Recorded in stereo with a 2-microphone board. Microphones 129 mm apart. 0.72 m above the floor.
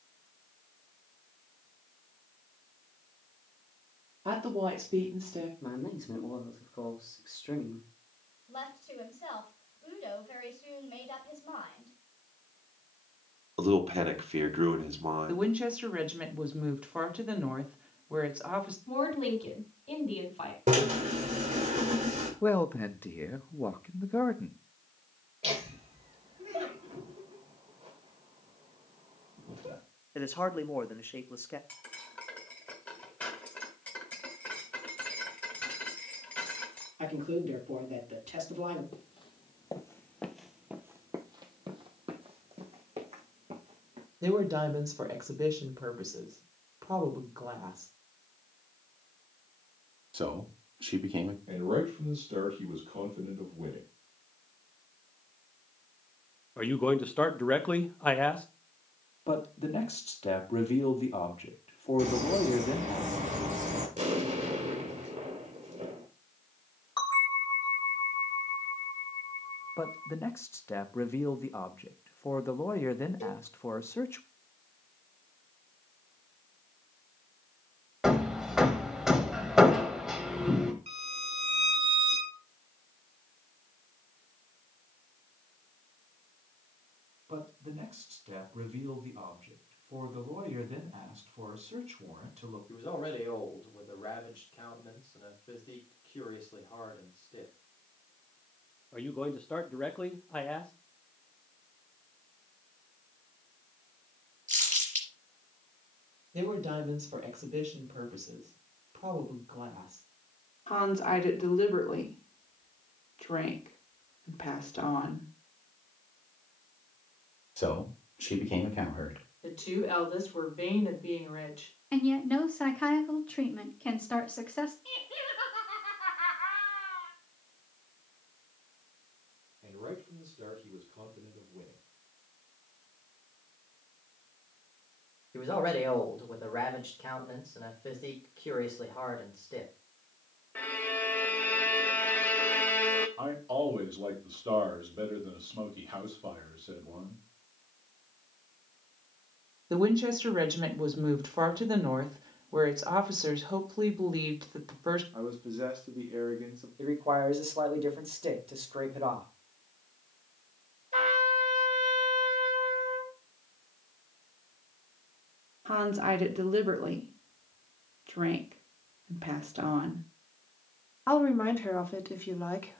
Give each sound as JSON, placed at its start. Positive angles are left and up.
{"t": 4.2, "sound": "a woman speaking", "side_deg": -45, "distance_m": 1.8}
{"t": 5.6, "sound": "a man speaking", "side_deg": 30, "distance_m": 1.2}
{"t": 8.5, "sound": "a woman speaking", "side_deg": 60, "distance_m": 3.0}
{"t": 13.6, "sound": "a man speaking", "side_deg": -55, "distance_m": 1.2}
{"t": 15.3, "sound": "a woman speaking", "side_deg": -10, "distance_m": 1.6}
{"t": 18.9, "sound": "a woman speaking", "side_deg": 65, "distance_m": 3.0}
{"t": 20.7, "sound": "a drill", "side_deg": -70, "distance_m": 2.5}
{"t": 22.4, "sound": "a man speaking", "side_deg": 15, "distance_m": 0.7}
{"t": 25.4, "sound": "laughter", "side_deg": -55, "distance_m": 3.0}
{"t": 30.1, "sound": "a man speaking", "side_deg": 15, "distance_m": 0.7}
{"t": 31.7, "sound": "cutlery clinking", "side_deg": 10, "distance_m": 2.5}
{"t": 37.0, "sound": "a man speaking", "side_deg": -75, "distance_m": 5.5}
{"t": 38.9, "sound": "footsteps", "side_deg": 50, "distance_m": 1.0}
{"t": 44.2, "sound": "a woman speaking", "side_deg": -30, "distance_m": 2.0}
{"t": 50.1, "sound": "a man speaking", "side_deg": -45, "distance_m": 1.2}
{"t": 51.5, "sound": "a man speaking", "side_deg": -65, "distance_m": 3.5}
{"t": 56.6, "sound": "a man speaking", "side_deg": 10, "distance_m": 0.7}
{"t": 59.3, "sound": "a man speaking", "side_deg": 55, "distance_m": 1.6}
{"t": 62.0, "sound": "a bird", "side_deg": -85, "distance_m": 4.5}
{"t": 64.0, "sound": "an explosion", "side_deg": -65, "distance_m": 2.0}
{"t": 67.0, "sound": "a bell", "side_deg": 35, "distance_m": 1.6}
{"t": 69.8, "sound": "a man speaking", "side_deg": 20, "distance_m": 0.7}
{"t": 73.2, "sound": "a cowbell", "side_deg": 70, "distance_m": 1.7}
{"t": 78.0, "sound": "hammering", "side_deg": -5, "distance_m": 1.7}
{"t": 80.9, "sound": "a violin", "side_deg": -55, "distance_m": 1.5}
{"t": 87.3, "sound": "a man speaking", "side_deg": -65, "distance_m": 5.0}
{"t": 92.7, "sound": "a man speaking", "side_deg": 40, "distance_m": 1.9}
{"t": 98.9, "sound": "a man speaking", "side_deg": 10, "distance_m": 0.7}
{"t": 104.5, "sound": "crumpling", "side_deg": -80, "distance_m": 4.0}
{"t": 106.3, "sound": "a woman speaking", "side_deg": -75, "distance_m": 4.5}
{"t": 110.7, "sound": "a woman speaking", "side_deg": 65, "distance_m": 2.0}
{"t": 117.6, "sound": "a man speaking", "side_deg": 65, "distance_m": 2.5}
{"t": 119.4, "sound": "a woman speaking", "side_deg": 65, "distance_m": 3.0}
{"t": 121.9, "sound": "a woman speaking", "side_deg": 10, "distance_m": 1.5}
{"t": 124.8, "sound": "laughter", "side_deg": 50, "distance_m": 3.0}
{"t": 129.6, "sound": "a man speaking", "side_deg": -75, "distance_m": 6.0}
{"t": 135.3, "sound": "a man speaking", "side_deg": 35, "distance_m": 2.0}
{"t": 140.6, "sound": "a violin", "side_deg": 15, "distance_m": 0.8}
{"t": 143.2, "sound": "a man speaking", "side_deg": -35, "distance_m": 2.5}
{"t": 149.7, "sound": "a woman speaking", "side_deg": -35, "distance_m": 1.3}
{"t": 155.1, "sound": "a man speaking", "side_deg": -35, "distance_m": 1.3}
{"t": 156.8, "sound": "a man speaking", "side_deg": -50, "distance_m": 1.8}
{"t": 160.9, "sound": "a trumpet", "side_deg": -75, "distance_m": 6.0}
{"t": 165.7, "sound": "a woman speaking", "side_deg": -60, "distance_m": 1.4}
{"t": 171.1, "sound": "a woman speaking", "side_deg": 15, "distance_m": 1.2}